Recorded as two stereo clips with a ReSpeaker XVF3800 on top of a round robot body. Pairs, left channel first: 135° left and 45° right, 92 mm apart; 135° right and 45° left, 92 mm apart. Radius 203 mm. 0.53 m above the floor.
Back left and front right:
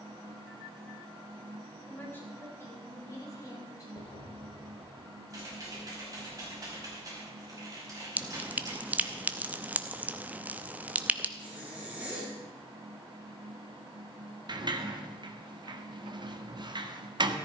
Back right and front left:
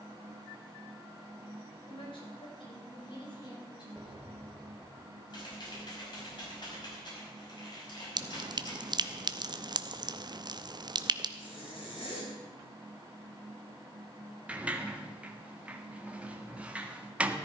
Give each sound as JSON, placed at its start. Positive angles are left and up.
{"t": 1.9, "sound": "a woman speaking", "azimuth_deg": -155, "distance_m": 4.0}
{"t": 4.0, "sound": "an explosion", "azimuth_deg": 130, "distance_m": 3.0}
{"t": 5.3, "sound": "typing on a keyboard", "azimuth_deg": -95, "distance_m": 5.5}
{"t": 8.2, "sound": "dripping", "azimuth_deg": 25, "distance_m": 0.9}
{"t": 11.4, "sound": "a zipper", "azimuth_deg": -120, "distance_m": 5.0}
{"t": 14.5, "sound": "a sliding door", "azimuth_deg": -30, "distance_m": 1.6}